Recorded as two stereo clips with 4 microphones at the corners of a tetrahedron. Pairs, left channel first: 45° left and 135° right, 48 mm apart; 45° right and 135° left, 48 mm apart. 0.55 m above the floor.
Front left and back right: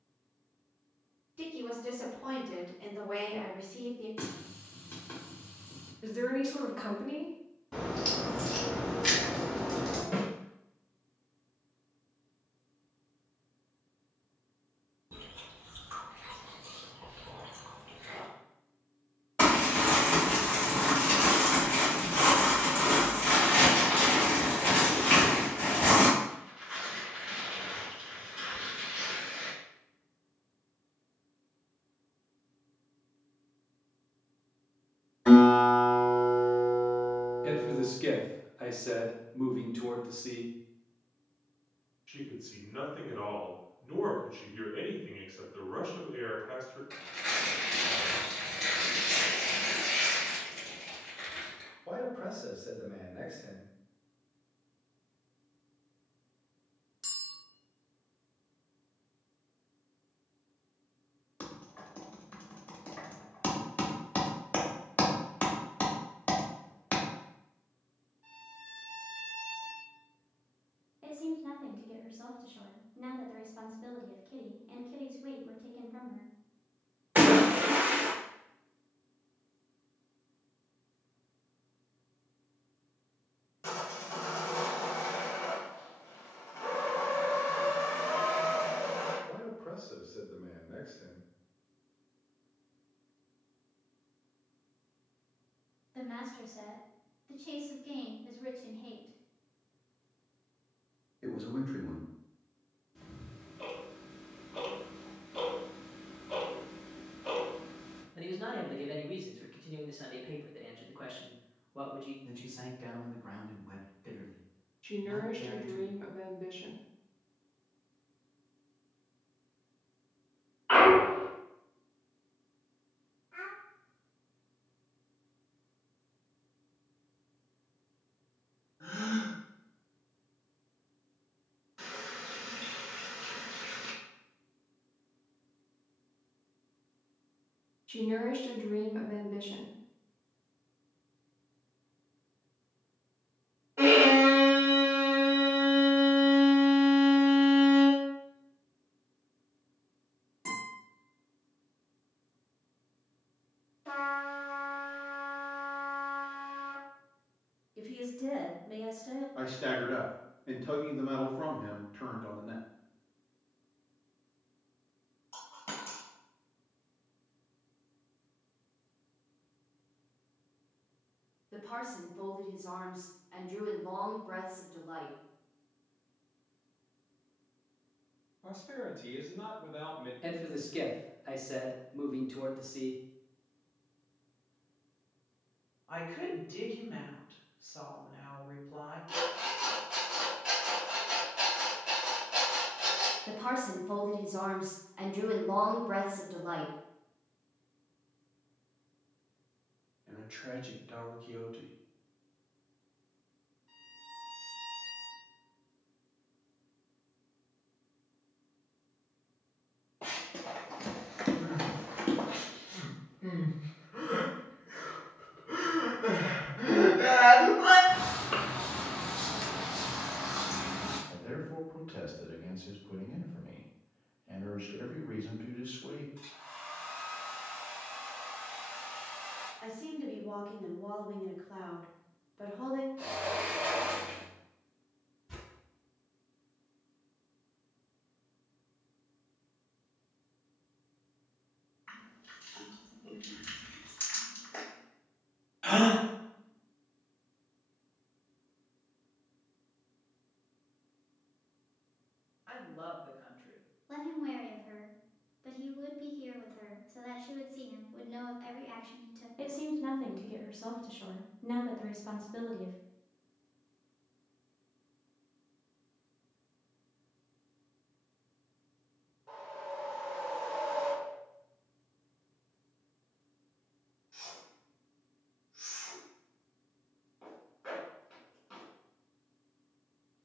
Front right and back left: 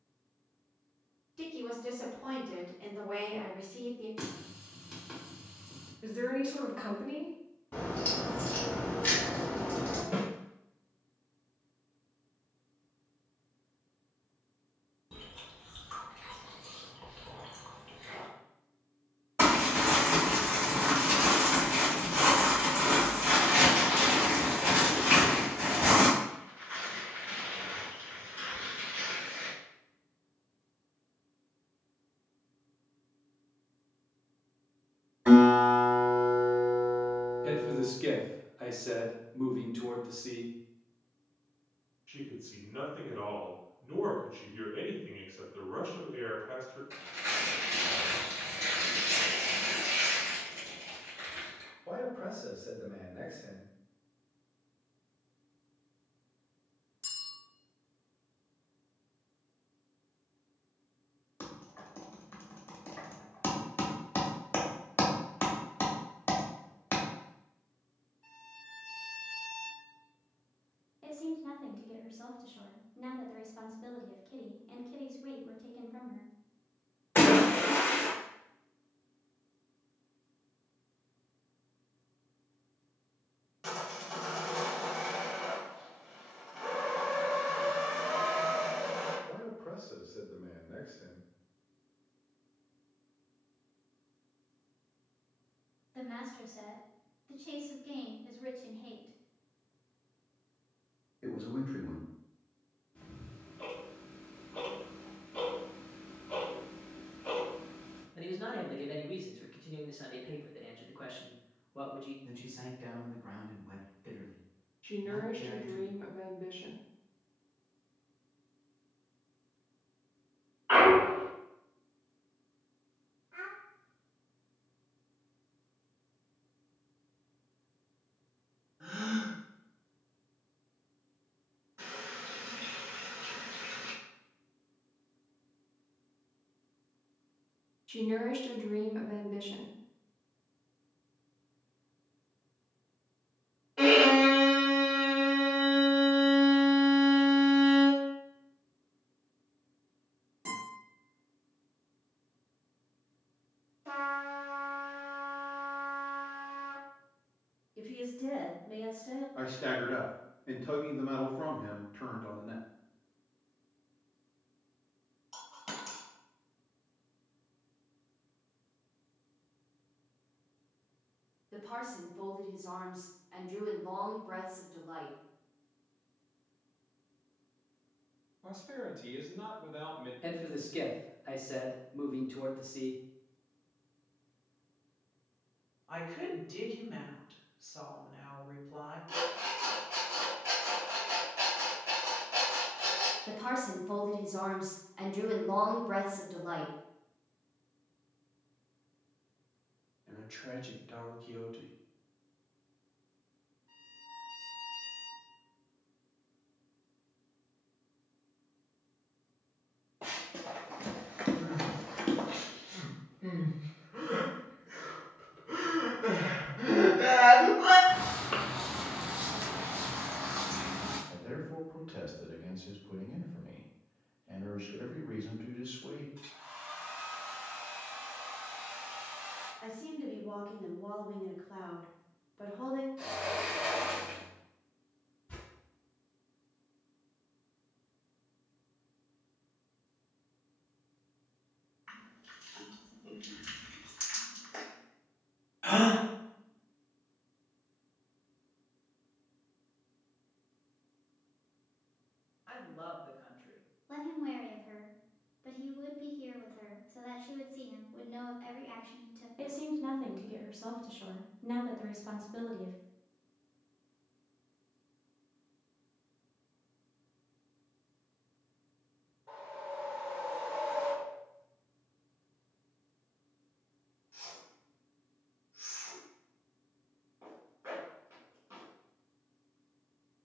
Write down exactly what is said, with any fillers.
Dickie was disappointed in the way I received the... Is there any sort of company? Head for the skiff, I said, moving toward the sea. She could see nothing at all, nor could she hear anything except the rush of air past her. Quite oppressive, said the man next to him. It seemed nothing to get herself to shore, now that the responsibility of Kitty and Kitty's weight were taken from her. Quite oppressive, said the man next to him. The master said, "The chase of gain is rich in hate." It was a wintry one. When he was not able to give any reasons for continuing the Sunday paper that answered the question, what would you... Then she sank down on the ground and wept bitterly. She nourished her dream to... of ambition. She nourished a dream of ambition. If he is dead, may I stay? I staggered up, and tugging the metal from him, turned on the net. The parson folded his arms and drew in long breaths of delight. Prosperity is not without many... Head for the skiff, I said, moving toward the sea. I could dig him out, Solomon Owl replied. The parson folded his arms and drew in long breaths of delight. And a tragic Don Quixote. I therefore protested against his putting in for me, and urged every reason to dissuade. I seemed to be walking and wallowing in a cloud, but holding... I love the country. Let him weary of her, but he would be here with her, so that she would see him, would know of every action he took. It seemed nothing to get herself to shore, now that the responsibility of...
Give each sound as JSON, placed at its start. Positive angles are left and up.
{"t": 1.4, "sound": "a woman speaking", "azimuth_deg": -145, "distance_m": 1.4}
{"t": 4.2, "sound": "a running tap", "azimuth_deg": 55, "distance_m": 0.8}
{"t": 6.0, "sound": "a woman speaking", "azimuth_deg": 125, "distance_m": 0.8}
{"t": 7.7, "sound": "a crack", "azimuth_deg": -30, "distance_m": 1.4}
{"t": 10.1, "sound": "a snare drum", "azimuth_deg": 105, "distance_m": 1.3}
{"t": 15.1, "sound": "chewing", "azimuth_deg": -145, "distance_m": 1.2}
{"t": 19.4, "sound": "crumpling", "azimuth_deg": 100, "distance_m": 1.6}
{"t": 26.3, "sound": "tearing paper", "azimuth_deg": 155, "distance_m": 1.1}
{"t": 28.5, "sound": "whispering", "azimuth_deg": -15, "distance_m": 1.3}
{"t": 35.2, "sound": "a guitar", "azimuth_deg": 105, "distance_m": 1.9}
{"t": 37.4, "sound": "a man speaking", "azimuth_deg": 25, "distance_m": 0.7}
{"t": 42.1, "sound": "a man speaking", "azimuth_deg": 135, "distance_m": 1.9}
{"t": 46.9, "sound": "tearing paper", "azimuth_deg": 125, "distance_m": 1.6}
{"t": 51.9, "sound": "a man speaking", "azimuth_deg": 160, "distance_m": 1.1}
{"t": 57.0, "sound": "a bell", "azimuth_deg": 140, "distance_m": 1.7}
{"t": 61.4, "sound": "typing on a keyboard", "azimuth_deg": -5, "distance_m": 0.5}
{"t": 68.2, "sound": "a violin", "azimuth_deg": -100, "distance_m": 0.9}
{"t": 71.0, "sound": "a woman speaking", "azimuth_deg": -120, "distance_m": 0.8}
{"t": 77.2, "sound": "a splash", "azimuth_deg": -90, "distance_m": 0.5}
{"t": 83.6, "sound": "sawing", "azimuth_deg": 50, "distance_m": 0.8}
{"t": 89.3, "sound": "a man speaking", "azimuth_deg": -10, "distance_m": 0.8}
{"t": 95.9, "sound": "a woman speaking", "azimuth_deg": -10, "distance_m": 1.4}
{"t": 101.2, "sound": "a man speaking", "azimuth_deg": -35, "distance_m": 0.8}
{"t": 103.0, "sound": "ticking", "azimuth_deg": -35, "distance_m": 0.7}
{"t": 108.1, "sound": "a man speaking", "azimuth_deg": -85, "distance_m": 0.9}
{"t": 112.2, "sound": "a man speaking", "azimuth_deg": 110, "distance_m": 1.8}
{"t": 114.8, "sound": "a woman speaking", "azimuth_deg": -20, "distance_m": 0.8}
{"t": 120.7, "sound": "a clunk", "azimuth_deg": 105, "distance_m": 1.4}
{"t": 123.3, "sound": "a child speaking", "azimuth_deg": 115, "distance_m": 0.9}
{"t": 128.8, "sound": "a gasp", "azimuth_deg": 60, "distance_m": 0.5}
{"t": 131.8, "sound": "a running tap", "azimuth_deg": 140, "distance_m": 1.8}
{"t": 137.9, "sound": "a woman speaking", "azimuth_deg": 40, "distance_m": 0.7}
{"t": 143.8, "sound": "a violin", "azimuth_deg": -140, "distance_m": 0.7}
{"t": 150.4, "sound": "a guitar", "azimuth_deg": 110, "distance_m": 1.5}
{"t": 153.8, "sound": "a trumpet", "azimuth_deg": 110, "distance_m": 1.0}
{"t": 157.8, "sound": "a woman speaking", "azimuth_deg": -45, "distance_m": 0.7}
{"t": 159.3, "sound": "a man speaking", "azimuth_deg": -40, "distance_m": 0.7}
{"t": 165.3, "sound": "a dropped coin", "azimuth_deg": 55, "distance_m": 1.0}
{"t": 171.5, "sound": "a woman speaking", "azimuth_deg": 45, "distance_m": 0.9}
{"t": 178.4, "sound": "a man speaking", "azimuth_deg": 65, "distance_m": 1.3}
{"t": 180.2, "sound": "a man speaking", "azimuth_deg": -20, "distance_m": 0.7}
{"t": 185.9, "sound": "a woman speaking", "azimuth_deg": 45, "distance_m": 1.0}
{"t": 189.1, "sound": "an alarm clock", "azimuth_deg": 150, "distance_m": 1.1}
{"t": 193.3, "sound": "a woman speaking", "azimuth_deg": -155, "distance_m": 0.7}
{"t": 200.1, "sound": "a man speaking", "azimuth_deg": -125, "distance_m": 0.6}
{"t": 203.7, "sound": "a violin", "azimuth_deg": 130, "distance_m": 1.4}
{"t": 210.0, "sound": "running footsteps", "azimuth_deg": 90, "distance_m": 1.1}
{"t": 211.4, "sound": "crying", "azimuth_deg": 80, "distance_m": 1.1}
{"t": 217.9, "sound": "footsteps", "azimuth_deg": -5, "distance_m": 0.8}
{"t": 221.1, "sound": "a man speaking", "azimuth_deg": 75, "distance_m": 1.8}
{"t": 226.2, "sound": "a hair dryer", "azimuth_deg": 95, "distance_m": 1.6}
{"t": 229.6, "sound": "a woman speaking", "azimuth_deg": -55, "distance_m": 1.0}
{"t": 233.0, "sound": "a sliding door", "azimuth_deg": -160, "distance_m": 0.8}
{"t": 235.3, "sound": "tearing paper", "azimuth_deg": -35, "distance_m": 1.0}
{"t": 241.9, "sound": "crushing", "azimuth_deg": 80, "distance_m": 1.8}
{"t": 245.6, "sound": "a gasp", "azimuth_deg": -25, "distance_m": 0.5}
{"t": 252.5, "sound": "a woman speaking", "azimuth_deg": -105, "distance_m": 1.3}
{"t": 253.9, "sound": "a woman speaking", "azimuth_deg": -35, "distance_m": 1.0}
{"t": 259.4, "sound": "a woman speaking", "azimuth_deg": 75, "distance_m": 0.6}
{"t": 269.3, "sound": "a whoosh", "azimuth_deg": 140, "distance_m": 1.9}
{"t": 274.1, "sound": "a whoosh", "azimuth_deg": -15, "distance_m": 1.0}
{"t": 277.2, "sound": "a zipper", "azimuth_deg": 130, "distance_m": 1.3}